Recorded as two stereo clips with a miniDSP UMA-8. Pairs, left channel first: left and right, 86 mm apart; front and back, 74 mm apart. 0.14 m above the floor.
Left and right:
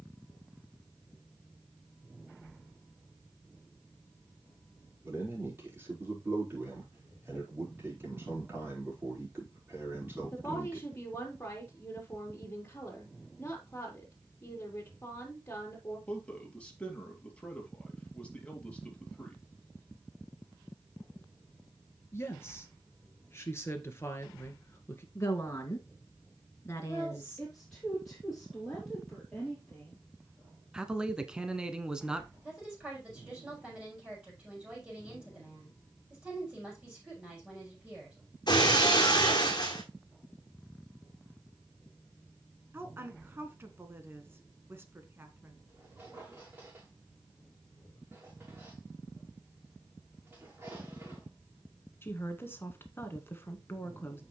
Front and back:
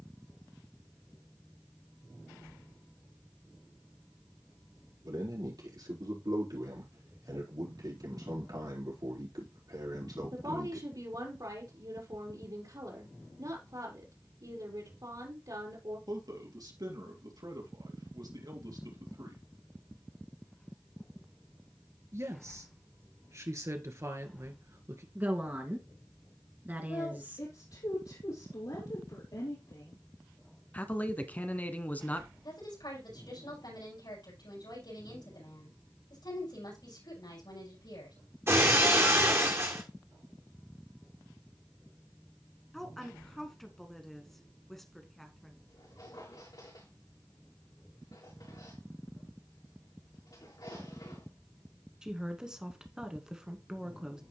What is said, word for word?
But in any case, it was a blow to him, and it would take him some time before he could prepare himself. The body should be one bright, uniform, even color, not clouded, either rich fawn, dun, or... Otho, the spinner of the thread of life, was the eldest of the three. Yes, she said defiantly, looking... Go on. That well, is... It's too, too splendid for anything. Happily, the cannonading was not... As it is part of the traditional feminine character to enjoy giving in to the man, this tendency must be scrutinized when it appears. How uncomfortable it is, whispered Catherine. She heard the soft thud of the front door close.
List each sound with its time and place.
5.0 s a man speaking: 150° right, 5 m
10.3 s a woman speaking: 155° left, 3.5 m
16.1 s a man speaking: 165° left, 3 m
22.1 s a woman speaking: 145° left, 1.9 m
25.1 s a woman speaking: 130° left, 2.0 m
26.9 s a woman speaking: 10° left, 4 m
30.7 s a man speaking: 20° right, 1.1 m
32.4 s a woman speaking: 10° right, 8.5 m
38.5 s breaking glass: 130° left, 2 m
42.7 s a woman speaking: 80° right, 1.4 m
45.7 s a squeak: 25° right, 6 m
52.0 s a woman speaking: 110° left, 1.5 m